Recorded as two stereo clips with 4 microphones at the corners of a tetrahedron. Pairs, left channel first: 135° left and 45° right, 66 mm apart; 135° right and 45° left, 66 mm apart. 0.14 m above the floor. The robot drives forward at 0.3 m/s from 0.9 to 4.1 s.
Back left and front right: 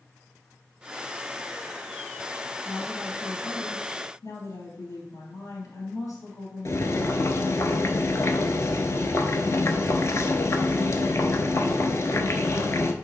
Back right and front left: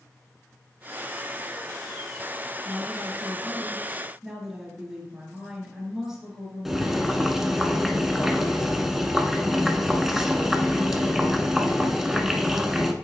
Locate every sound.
2.6 s a woman speaking: 120° left, 2.5 m; by 7.7 s 130° left, 2.5 m
6.7 s boiling: 130° left, 0.7 m